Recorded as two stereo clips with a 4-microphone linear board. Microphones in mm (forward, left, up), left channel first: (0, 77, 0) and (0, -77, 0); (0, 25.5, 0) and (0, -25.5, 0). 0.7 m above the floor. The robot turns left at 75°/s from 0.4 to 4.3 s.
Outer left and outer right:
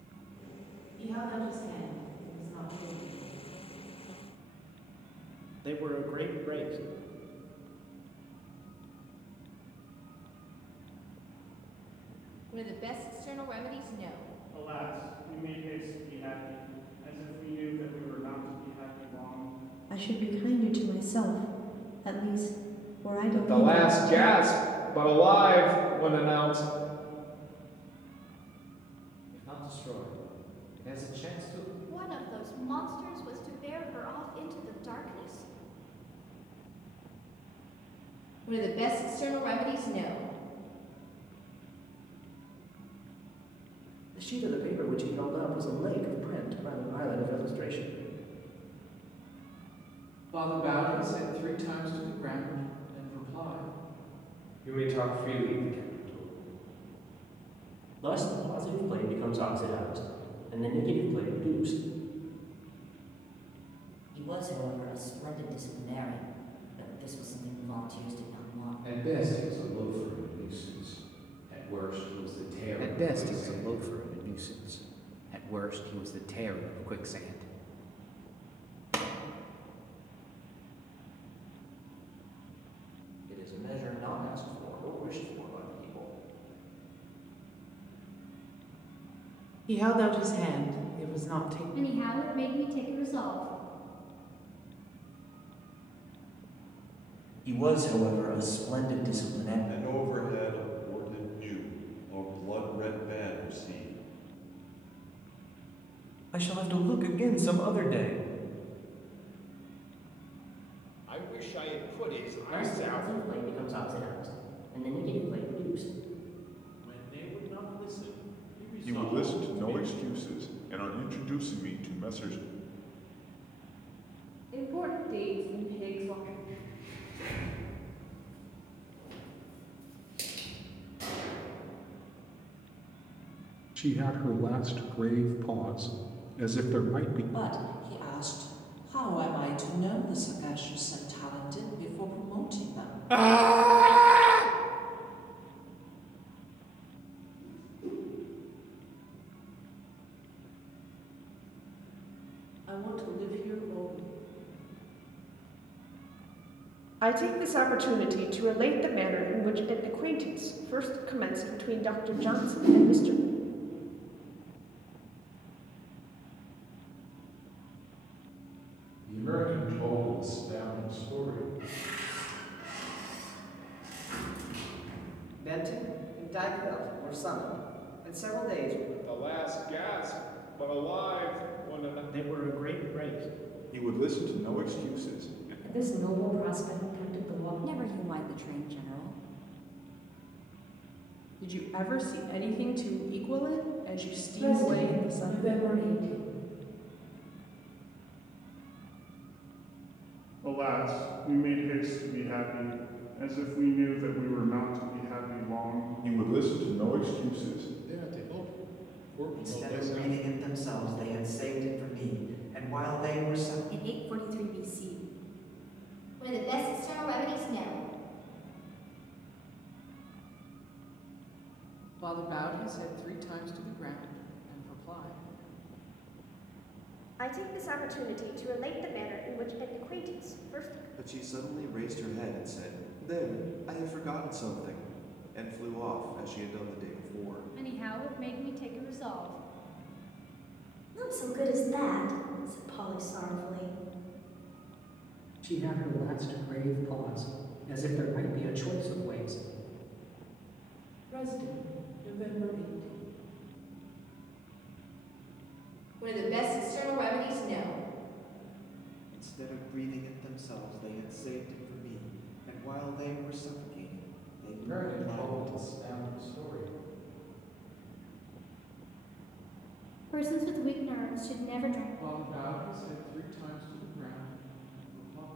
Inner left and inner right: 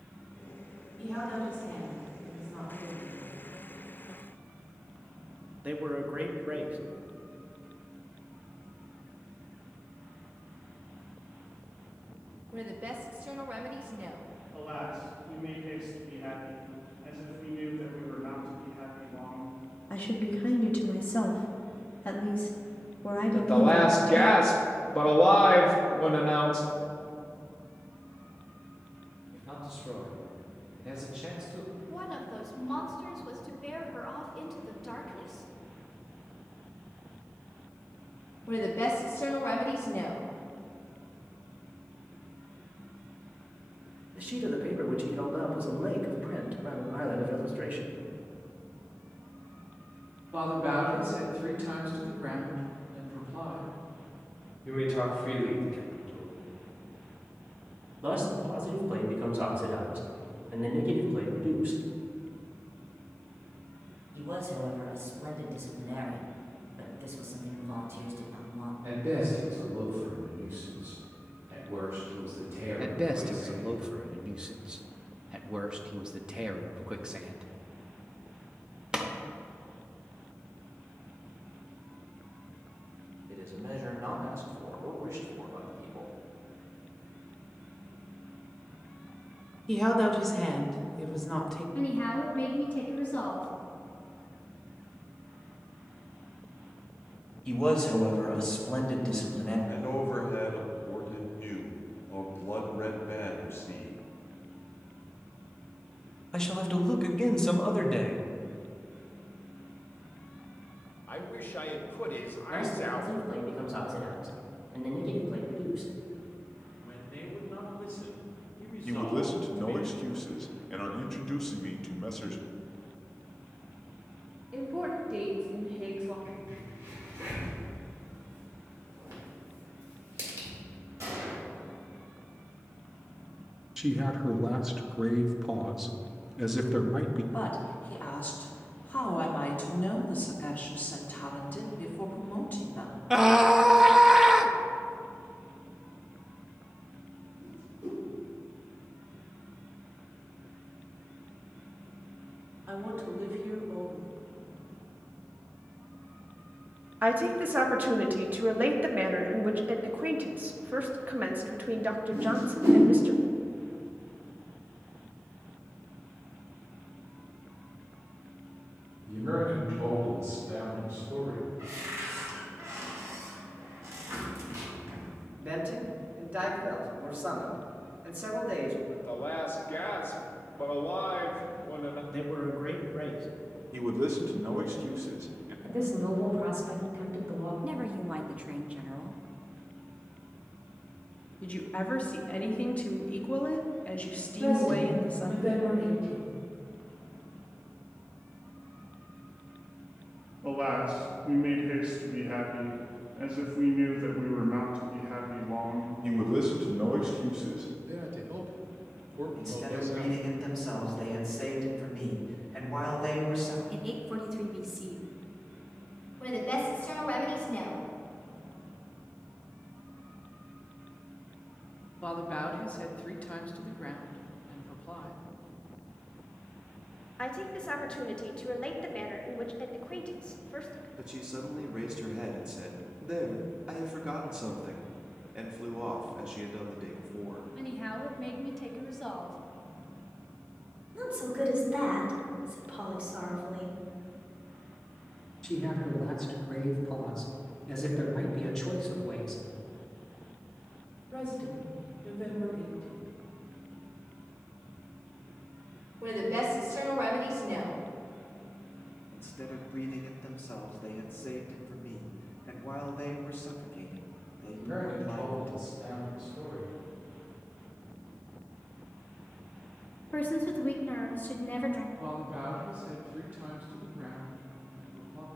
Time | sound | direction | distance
1.0 | a woman speaking | straight behind | 2 m
5.6 | a man speaking | 30° right (ahead or behind) | 0.8 m
12.5 | a woman speaking | 35° right (ahead or behind) | 0.6 m
14.5 | a man speaking | 15° right (ahead or behind) | 2 m
19.9 | a woman speaking | 30° left (ahead or behind) | 0.6 m
23.3 | a woman speaking | 15° left (ahead or behind) | 0.7 m
29.3 | a man speaking | 15° right (ahead or behind) | 1.1 m
31.9 | a woman speaking | centre (ahead or behind) | 1.7 m
38.5 | a woman speaking | 50° left (ahead or behind) | 0.7 m
44.1 | a man speaking | 30° right (ahead or behind) | 1.3 m
50.3 | a woman speaking | 35° right (ahead or behind) | 1.4 m
54.6 | a man speaking | 5° right (ahead or behind) | 1.5 m
58.0 | a man speaking | 35° right (ahead or behind) | 1.7 m
64.1 | a man speaking | 60° right (ahead or behind) | 2 m
68.8 | a man speaking | 70° right (ahead or behind) | 2.5 m
72.8 | a man speaking | 15° right (ahead or behind) | 0.5 m
78.9 | a pop | 15° right (ahead or behind) | 0.7 m
83.3 | a man speaking | 70° right (ahead or behind) | 1.6 m
89.7 | a woman speaking | 5° left (ahead or behind) | 0.7 m
91.7 | a woman speaking | 30° left (ahead or behind) | 1.2 m
97.5 | a man speaking | 15° left (ahead or behind) | 0.9 m
99.7 | a man speaking | 50° left (ahead or behind) | 1.0 m
106.3 | a man speaking | 10° left (ahead or behind) | 0.7 m
111.1 | a man speaking | 40° left (ahead or behind) | 0.7 m
112.5 | a man speaking | 10° right (ahead or behind) | 1.3 m
116.8 | a man speaking | 30° left (ahead or behind) | 1.1 m
118.8 | a man speaking | 10° left (ahead or behind) | 0.7 m
124.5 | a woman speaking | 20° right (ahead or behind) | 0.9 m
126.2 | a crack | 70° right (ahead or behind) | 2 m
131.0 | a gunshot | 75° right (ahead or behind) | 2.5 m
133.8 | a man speaking | 5° right (ahead or behind) | 0.7 m
137.3 | a woman speaking | 35° left (ahead or behind) | 1.2 m
143.1 | a scream | 10° right (ahead or behind) | 0.5 m
147.4 | a whoosh | 50° right (ahead or behind) | 2.5 m
152.7 | a woman speaking | 50° right (ahead or behind) | 1.2 m
157.0 | a woman speaking | 35° right (ahead or behind) | 0.7 m
162.1 | a whoosh | 70° right (ahead or behind) | 2 m
169.1 | a man speaking | 70° right (ahead or behind) | 2.5 m
171.6 | a cupboard door | 75° right (ahead or behind) | 1.5 m
175.4 | a man speaking | 35° right (ahead or behind) | 1.3 m
178.9 | a woman speaking | 45° left (ahead or behind) | 1.1 m
182.1 | a man speaking | 5° left (ahead or behind) | 1.1 m
183.7 | a man speaking | 65° right (ahead or behind) | 1.1 m
185.6 | a woman speaking | 60° right (ahead or behind) | 1.7 m
187.6 | a woman speaking | 25° right (ahead or behind) | 0.6 m
191.4 | a woman speaking | 25° left (ahead or behind) | 0.8 m
194.4 | a woman speaking | 30° right (ahead or behind) | 1.7 m
200.4 | a man speaking | 25° right (ahead or behind) | 0.7 m
206.0 | a man speaking | 30° right (ahead or behind) | 0.9 m
207.8 | a man speaking | 50° right (ahead or behind) | 0.9 m
209.3 | a man speaking | 5° right (ahead or behind) | 2.5 m
213.7 | a woman speaking | 10° right (ahead or behind) | 0.6 m
216.2 | a woman speaking | 30° left (ahead or behind) | 1.9 m
222.0 | a woman speaking | 25° left (ahead or behind) | 0.7 m
227.2 | a woman speaking | 20° left (ahead or behind) | 0.7 m
231.0 | a man speaking | 20° right (ahead or behind) | 0.7 m
237.6 | a woman speaking | 5° left (ahead or behind) | 0.7 m
240.9 | a woman speaking | 25° right (ahead or behind) | 1.9 m
245.4 | a man speaking | 10° left (ahead or behind) | 1.7 m
251.1 | a woman speaking | 5° left (ahead or behind) | 2.0 m
256.0 | a woman speaking | 70° right (ahead or behind) | 2.5 m
259.1 | a man speaking | 45° left (ahead or behind) | 0.7 m
264.5 | a man speaking | 35° right (ahead or behind) | 2.0 m
270.1 | a woman speaking | 35° left (ahead or behind) | 1.0 m
272.0 | a woman speaking | 45° right (ahead or behind) | 1.3 m